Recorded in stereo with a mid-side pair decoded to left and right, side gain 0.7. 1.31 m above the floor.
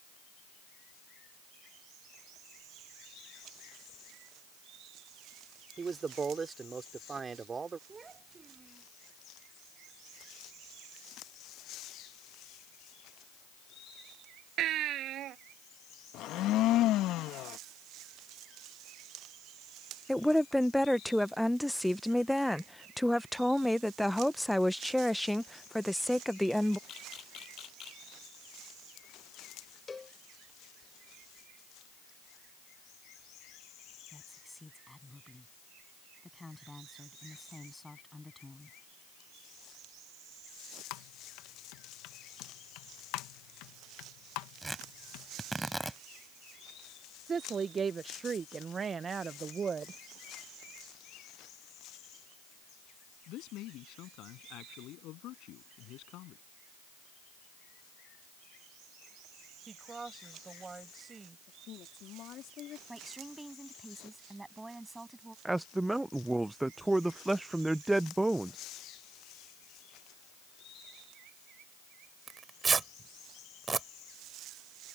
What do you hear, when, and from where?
5.8 s a man speaking: 25° right
7.9 s a child speaking: 25° right
14.6 s a baby crying: 50° right
16.1 s a blender: 55° left
20.1 s a woman speaking: straight ahead
26.9 s a camera shutter: 45° left
29.9 s a cowbell: 20° left
34.1 s a woman speaking: 10° left
40.9 s typing on a keyboard: 70° left
44.6 s tearing paper: 10° right
47.3 s a woman speaking: 30° right
53.3 s a man speaking: 55° left
59.7 s a woman speaking: 20° right
61.5 s a woman speaking: 50° left
62.9 s a woman speaking: 10° right
65.5 s a man speaking: 10° right
72.3 s tearing paper: 25° right